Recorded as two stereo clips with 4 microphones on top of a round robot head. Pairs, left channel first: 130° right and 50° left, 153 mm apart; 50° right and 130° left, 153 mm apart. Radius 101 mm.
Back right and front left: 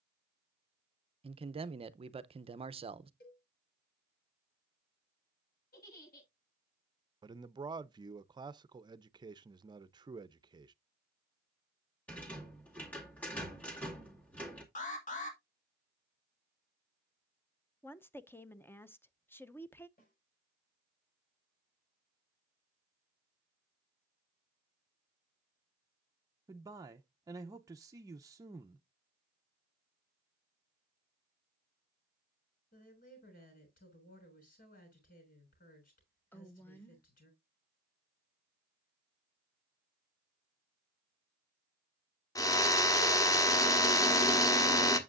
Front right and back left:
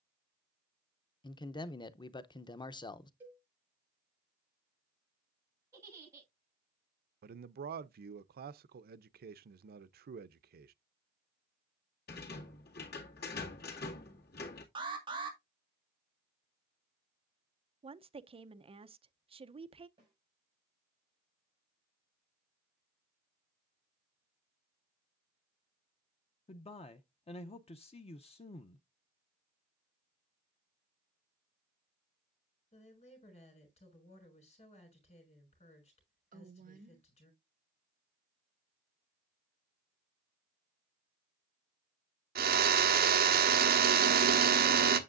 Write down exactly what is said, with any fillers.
In condemning it, we but condemn ourselves. But in the broad view, a classical education is not a true education. Once they came and asked, should we pay? Goodbye, and I hope to see you soon. So they labored at it till the water was so agitated and purged as to be fit to drink.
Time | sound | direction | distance
1.2 | a man speaking | 5° left | 0.7 m
3.2 | a cowbell | 150° right | 7.5 m
5.7 | a giggle | 155° right | 7.5 m
7.2 | a man speaking | 110° left | 0.6 m
12.1 | a rattle | 50° right | 2 m
14.8 | an alarm | 170° right | 2.5 m
17.8 | a woman speaking | 160° left | 0.7 m
20.0 | a snare drum | 165° right | 6 m
26.5 | a man speaking | 15° right | 0.7 m
32.7 | a woman speaking | 100° right | 6.5 m
36.3 | a woman speaking | 150° left | 1.3 m
42.4 | a drill | 160° left | 1.1 m